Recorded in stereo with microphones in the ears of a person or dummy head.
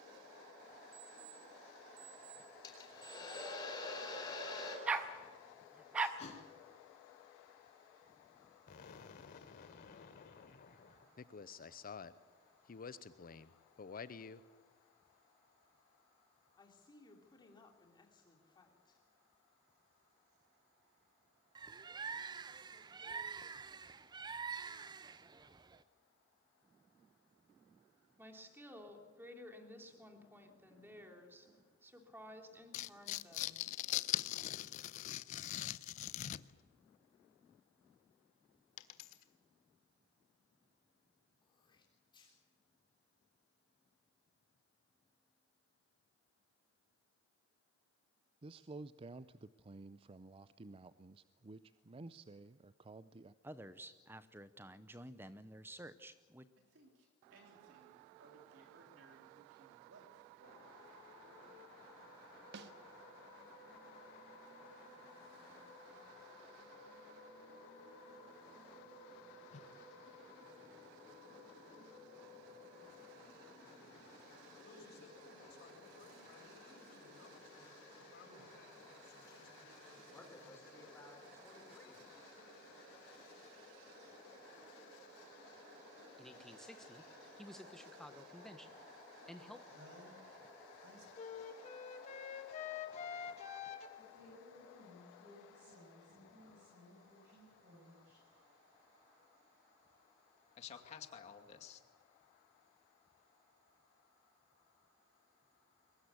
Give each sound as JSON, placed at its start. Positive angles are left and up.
{"t": 0.9, "sound": "an alarm clock", "side_deg": -35, "distance_m": 5.0}
{"t": 2.6, "sound": "a hair dryer", "side_deg": 25, "distance_m": 8.0}
{"t": 4.9, "sound": "a dog barking", "side_deg": -10, "distance_m": 0.7}
{"t": 6.2, "sound": "a thud", "side_deg": 40, "distance_m": 4.0}
{"t": 8.7, "sound": "an explosion", "side_deg": 40, "distance_m": 1.6}
{"t": 11.2, "sound": "a man speaking", "side_deg": 45, "distance_m": 0.9}
{"t": 16.6, "sound": "a woman speaking", "side_deg": 20, "distance_m": 3.0}
{"t": 21.6, "sound": "a bird", "side_deg": -25, "distance_m": 0.6}
{"t": 28.2, "sound": "a woman speaking", "side_deg": -10, "distance_m": 3.5}
{"t": 32.7, "sound": "tearing paper", "side_deg": 45, "distance_m": 0.6}
{"t": 38.8, "sound": "a dropped coin", "side_deg": 45, "distance_m": 1.3}
{"t": 41.4, "sound": "throat clearing", "side_deg": 25, "distance_m": 3.5}
{"t": 48.4, "sound": "a man speaking", "side_deg": -30, "distance_m": 0.5}
{"t": 53.4, "sound": "a man speaking", "side_deg": -10, "distance_m": 0.8}
{"t": 56.6, "sound": "a man speaking", "side_deg": -70, "distance_m": 4.0}
{"t": 62.5, "sound": "a snare drum", "side_deg": -70, "distance_m": 1.5}
{"t": 69.5, "sound": "a whoosh", "side_deg": 40, "distance_m": 0.7}
{"t": 74.6, "sound": "a man speaking", "side_deg": 55, "distance_m": 7.5}
{"t": 80.1, "sound": "a man speaking", "side_deg": 10, "distance_m": 6.0}
{"t": 86.2, "sound": "a man speaking", "side_deg": 5, "distance_m": 1.3}
{"t": 89.7, "sound": "a man speaking", "side_deg": -75, "distance_m": 7.0}
{"t": 91.2, "sound": "a flute", "side_deg": 40, "distance_m": 2.0}
{"t": 94.0, "sound": "a woman speaking", "side_deg": -55, "distance_m": 7.5}
{"t": 100.6, "sound": "a man speaking", "side_deg": 40, "distance_m": 2.5}